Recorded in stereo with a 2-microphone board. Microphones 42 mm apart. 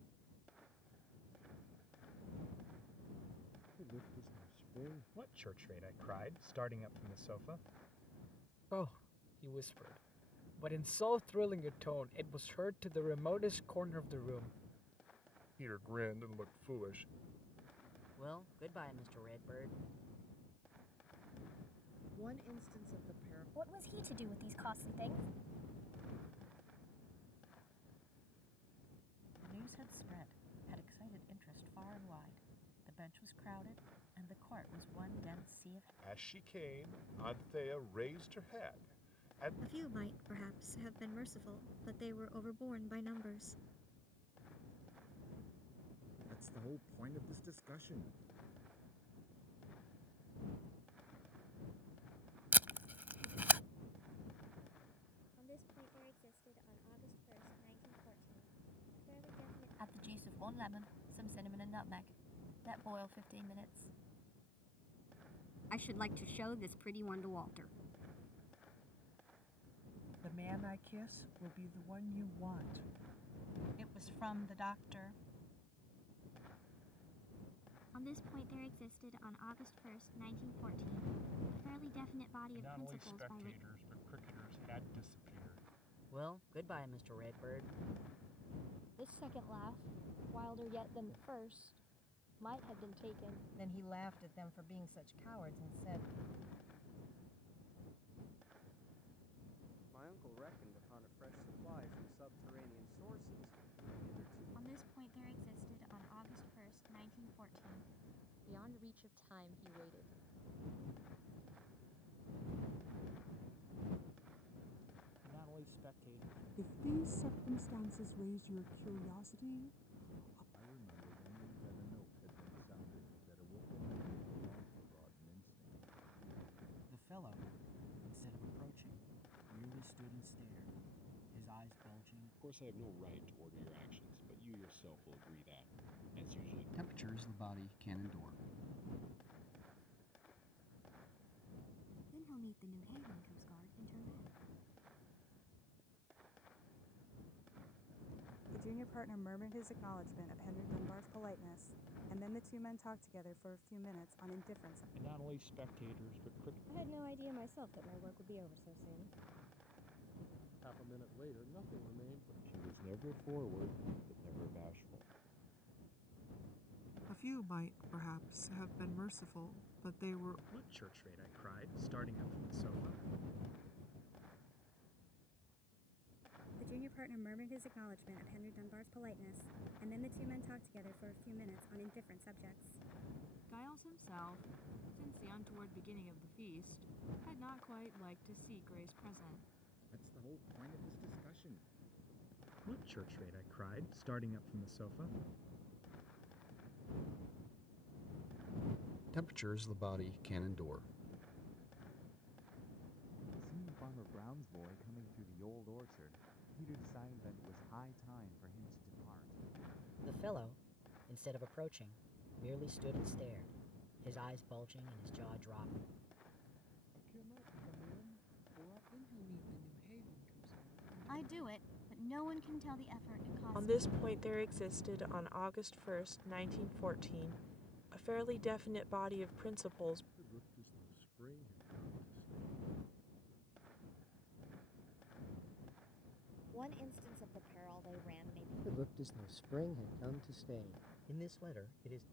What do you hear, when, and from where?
3.8 s a man speaking: 20° left (ahead or behind)
5.2 s a man speaking: 25° right (ahead or behind)
8.7 s a man speaking: 35° left (ahead or behind)
15.6 s a man speaking: 35° right (ahead or behind)
18.2 s a man speaking: 25° left (ahead or behind)
22.2 s a woman speaking: 15° right (ahead or behind)
23.6 s a woman speaking: 60° right (ahead or behind)
29.4 s a woman speaking: 45° right (ahead or behind)
36.0 s a man speaking: 20° left (ahead or behind)
39.6 s a woman speaking: 5° right (ahead or behind)
46.3 s a man speaking: 65° right (ahead or behind)
52.5 s tape being pulled: 50° right (ahead or behind)
55.4 s a woman speaking: 65° left (ahead or behind)
59.8 s a woman speaking: 45° right (ahead or behind)
65.7 s a woman speaking: 40° left (ahead or behind)
70.2 s a woman speaking: 55° right (ahead or behind)
73.8 s a woman speaking: 15° right (ahead or behind)
77.9 s a woman speaking: 25° left (ahead or behind)
82.5 s a man speaking: 25° right (ahead or behind)
86.1 s a man speaking: 30° right (ahead or behind)
89.0 s a woman speaking: 30° right (ahead or behind)
93.6 s a woman speaking: 30° left (ahead or behind)
99.9 s a man speaking: 10° right (ahead or behind)
104.5 s a woman speaking: 15° right (ahead or behind)
108.5 s a woman speaking: 35° right (ahead or behind)
115.2 s a man speaking: 65° right (ahead or behind)
116.6 s a woman speaking: 80° left
120.5 s a man speaking: 50° left (ahead or behind)
126.9 s a man speaking: 65° right (ahead or behind)
132.4 s a man speaking: 30° right (ahead or behind)
136.8 s a man speaking: 30° left (ahead or behind)
142.1 s a woman speaking: 70° left (ahead or behind)
148.5 s a woman speaking: 85° left
154.9 s a man speaking: 25° right (ahead or behind)
156.7 s a woman speaking: 75° right (ahead or behind)
160.6 s a man speaking: 45° left (ahead or behind)
162.4 s a man speaking: 55° right (ahead or behind)
167.1 s a woman speaking: 75° left (ahead or behind)
170.5 s a man speaking: 5° left (ahead or behind)
176.6 s a woman speaking: 55° right (ahead or behind)
183.5 s a woman speaking: 35° left (ahead or behind)
189.9 s a man speaking: 25° right (ahead or behind)
192.7 s a man speaking: 5° left (ahead or behind)
199.1 s a man speaking: 10° left (ahead or behind)
203.4 s a man speaking: 20° left (ahead or behind)
210.1 s a man speaking: 30° right (ahead or behind)
216.9 s a man speaking: 10° left (ahead or behind)
218.9 s a woman speaking: 10° left (ahead or behind)
221.1 s a woman speaking: 15° left (ahead or behind)
223.6 s a woman speaking: 15° right (ahead or behind)
230.2 s a man speaking: 45° left (ahead or behind)
236.5 s a woman speaking: 25° right (ahead or behind)
238.7 s a man speaking: 5° right (ahead or behind)
241.1 s a man speaking: 10° left (ahead or behind)